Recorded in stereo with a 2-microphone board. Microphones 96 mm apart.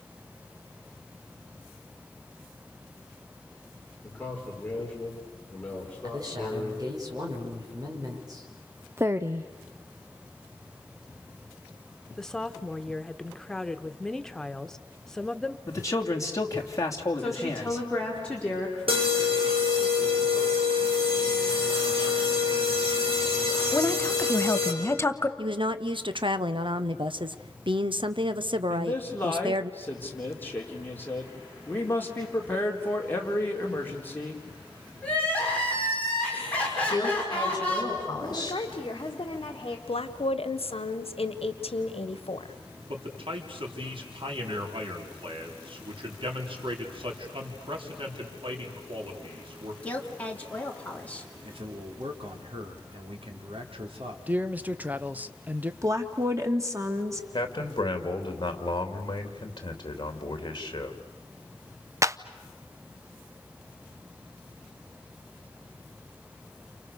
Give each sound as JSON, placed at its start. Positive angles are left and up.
{"t": 4.0, "sound": "a man speaking", "side_deg": 15, "distance_m": 5.5}
{"t": 6.0, "sound": "a man speaking", "side_deg": -40, "distance_m": 5.5}
{"t": 9.0, "sound": "a woman speaking", "side_deg": -25, "distance_m": 0.7}
{"t": 12.2, "sound": "a woman speaking", "side_deg": 5, "distance_m": 1.3}
{"t": 15.7, "sound": "a man speaking", "side_deg": 30, "distance_m": 3.0}
{"t": 17.2, "sound": "a woman speaking", "side_deg": 10, "distance_m": 5.0}
{"t": 18.9, "sound": "an alarm", "side_deg": -70, "distance_m": 4.5}
{"t": 23.7, "sound": "a woman speaking", "side_deg": 25, "distance_m": 1.3}
{"t": 25.4, "sound": "a woman speaking", "side_deg": -60, "distance_m": 1.0}
{"t": 28.7, "sound": "a man speaking", "side_deg": 20, "distance_m": 4.0}
{"t": 35.0, "sound": "crying", "side_deg": 15, "distance_m": 6.5}
{"t": 36.8, "sound": "a woman speaking", "side_deg": 40, "distance_m": 8.5}
{"t": 38.2, "sound": "a woman speaking", "side_deg": 50, "distance_m": 2.0}
{"t": 39.9, "sound": "a woman speaking", "side_deg": 85, "distance_m": 1.4}
{"t": 42.9, "sound": "a man speaking", "side_deg": -65, "distance_m": 3.5}
{"t": 49.8, "sound": "a woman speaking", "side_deg": 15, "distance_m": 3.5}
{"t": 51.4, "sound": "a man speaking", "side_deg": -70, "distance_m": 3.5}
{"t": 54.3, "sound": "a man speaking", "side_deg": -20, "distance_m": 0.9}
{"t": 55.8, "sound": "a woman speaking", "side_deg": -30, "distance_m": 2.5}
{"t": 57.3, "sound": "a man speaking", "side_deg": 45, "distance_m": 3.0}
{"t": 62.0, "sound": "a clap", "side_deg": -30, "distance_m": 0.6}